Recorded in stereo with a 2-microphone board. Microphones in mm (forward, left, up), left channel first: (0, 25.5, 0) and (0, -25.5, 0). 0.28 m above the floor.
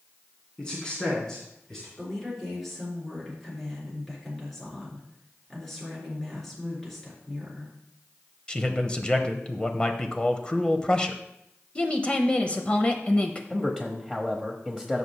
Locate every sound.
0.6 s a man speaking: 20° left (ahead or behind), 3 m; by 1.9 s 10° left (ahead or behind), 4 m
2.0 s a woman speaking: 5° left (ahead or behind), 5 m
8.5 s a man speaking: 20° left (ahead or behind), 1.0 m
11.8 s a woman speaking: 25° left (ahead or behind), 0.9 m
13.5 s a man speaking: 10° left (ahead or behind), 1.1 m